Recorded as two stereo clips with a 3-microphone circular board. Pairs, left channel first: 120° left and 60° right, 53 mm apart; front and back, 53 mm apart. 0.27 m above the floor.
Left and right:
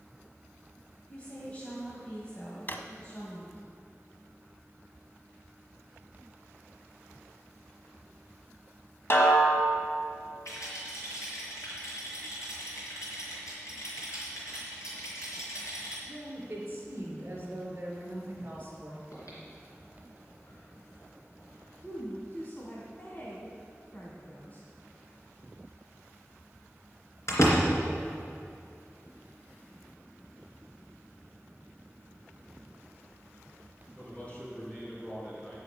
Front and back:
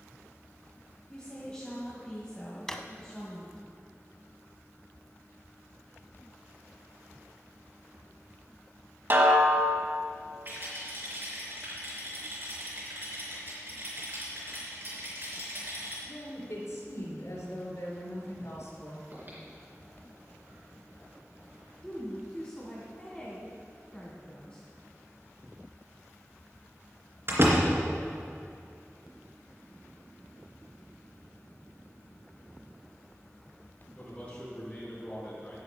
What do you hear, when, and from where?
1.1 s a woman speaking: 65° left, 2.0 m
2.7 s a drawer: 75° left, 0.7 m
9.1 s a snare drum: 145° left, 1.6 m
10.4 s a rattle: 135° left, 4.5 m
16.1 s a woman speaking: 5° right, 3.5 m
19.1 s breathing: 130° left, 3.5 m
21.8 s a woman speaking: 70° left, 1.7 m
27.3 s a door slam: 140° left, 2.5 m
34.0 s a man speaking: 60° left, 3.5 m